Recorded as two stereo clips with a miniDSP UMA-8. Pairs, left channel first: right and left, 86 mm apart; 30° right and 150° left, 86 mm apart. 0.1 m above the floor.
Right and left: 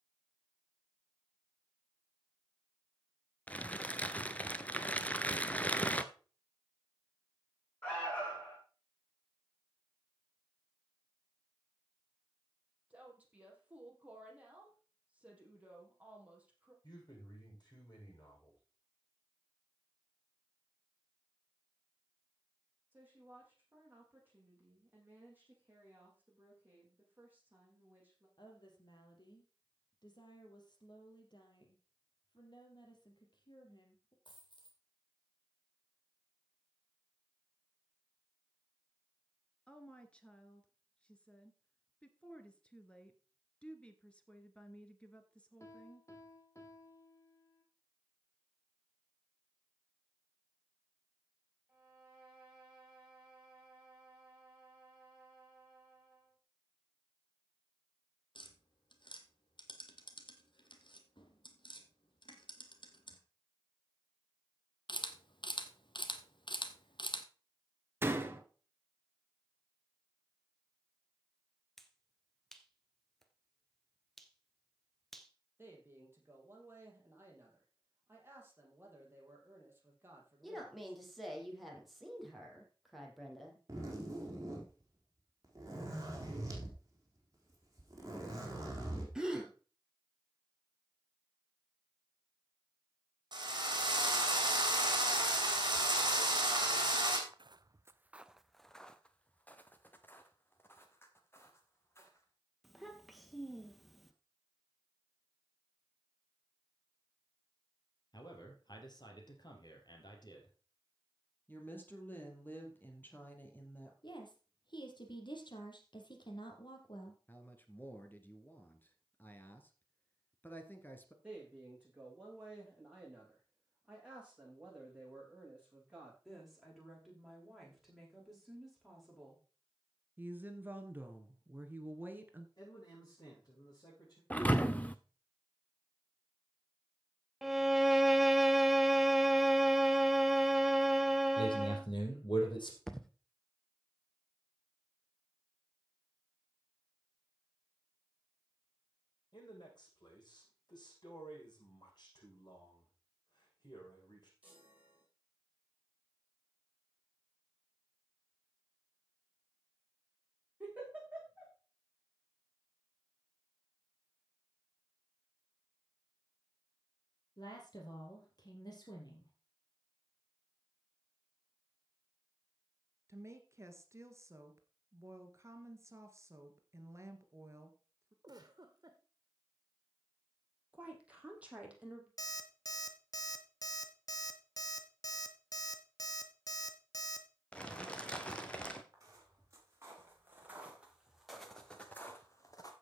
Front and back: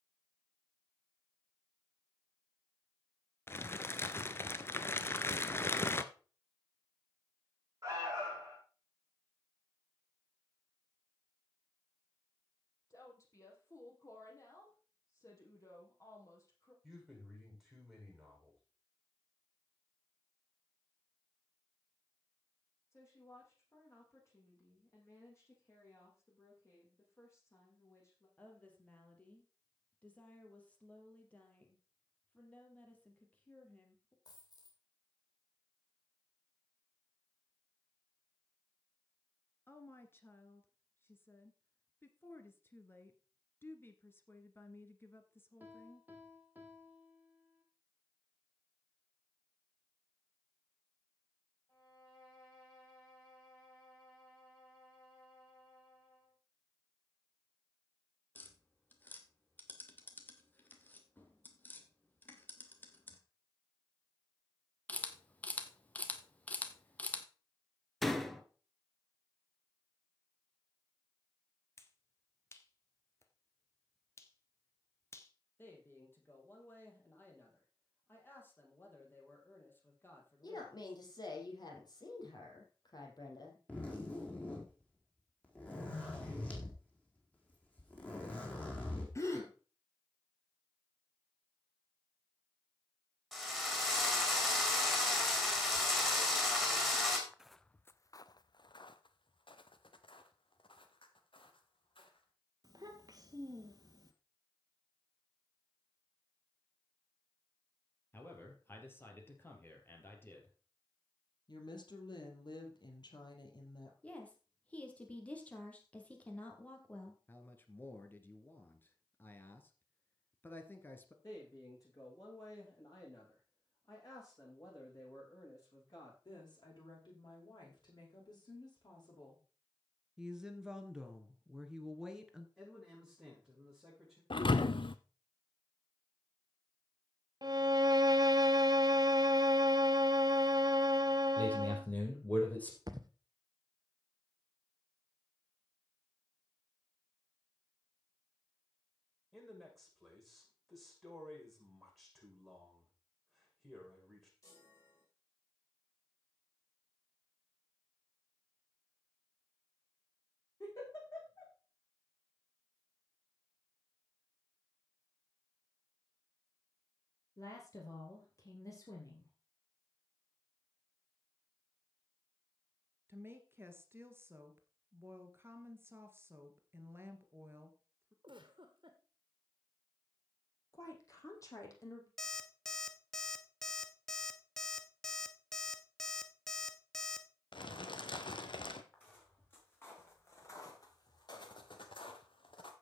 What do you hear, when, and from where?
3.5 s crumpling: 35° right, 0.7 m
7.8 s an alarm: 160° right, 6 m
12.9 s a woman speaking: 15° left, 4 m
16.8 s a man speaking: 125° right, 7 m
22.9 s a woman speaking: 25° left, 6 m
28.4 s a woman speaking: 100° right, 3 m
34.2 s a dropped coin: 75° right, 3.5 m
39.7 s a woman speaking: 30° right, 1.4 m
45.6 s a piano: 145° right, 1.8 m
51.7 s a violin: 15° left, 9 m
58.4 s tapping: 100° right, 1.6 m
64.9 s a camera shutter: 100° right, 1.2 m
68.0 s a door slam: 55° left, 1.1 m
71.8 s a finger snap: 5° right, 1.4 m
75.6 s a man speaking: 30° left, 3.5 m
80.4 s a woman speaking: straight ahead, 3.5 m
83.7 s a zipper: 40° left, 4 m
89.2 s a gasp: 10° left, 2 m
93.3 s a drill: 55° left, 3.5 m
97.3 s footsteps: 75° left, 0.5 m; by 102.3 s 30° right, 3 m
102.6 s a child speaking: straight behind, 1.8 m
108.1 s a man speaking: 90° right, 3 m
111.5 s a woman speaking: 25° right, 2.5 m
114.0 s a woman speaking: 105° right, 2.5 m
117.3 s a man speaking: 55° right, 1.5 m
121.2 s a man speaking: 15° left, 8 m
126.2 s a woman speaking: straight ahead, 6 m
130.2 s a woman speaking: 75° left, 1.5 m
132.6 s a man speaking: 125° right, 5.5 m
134.3 s a thud: 15° right, 0.7 m
137.4 s a violin: straight behind, 0.6 m
141.4 s a man speaking: 100° right, 4.5 m
142.9 s a thud: 175° right, 0.8 m
149.3 s a man speaking: 125° right, 6.5 m
154.4 s a chime: 15° left, 5 m
160.6 s a giggle: 20° left, 6.5 m
167.4 s a woman speaking: 70° right, 2.5 m
173.1 s a woman speaking: 110° left, 1.5 m
178.2 s a giggle: 130° left, 1.6 m
180.7 s a woman speaking: 15° left, 3 m
182.2 s an alarm clock: 110° right, 1.1 m
187.5 s crumpling: 15° right, 1.1 m
188.9 s footsteps: 40° left, 5.5 m; by 192.7 s 45° right, 2.5 m